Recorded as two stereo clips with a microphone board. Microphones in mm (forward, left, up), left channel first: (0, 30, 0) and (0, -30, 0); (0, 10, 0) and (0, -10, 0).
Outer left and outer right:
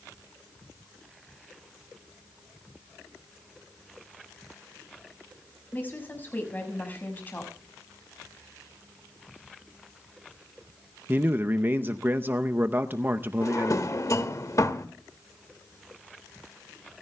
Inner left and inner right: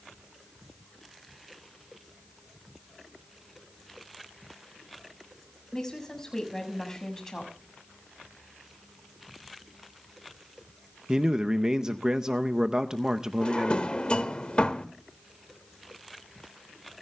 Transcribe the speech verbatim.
Mix with some sweetbread and mushrooms chopped. He knew the remains of Grant's army were about to march upon the enemy.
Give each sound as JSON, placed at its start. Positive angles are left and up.
{"t": 5.7, "sound": "a woman speaking", "side_deg": 30, "distance_m": 6.0}
{"t": 11.1, "sound": "a man speaking", "side_deg": -35, "distance_m": 0.7}
{"t": 13.4, "sound": "a drawer", "side_deg": 65, "distance_m": 1.4}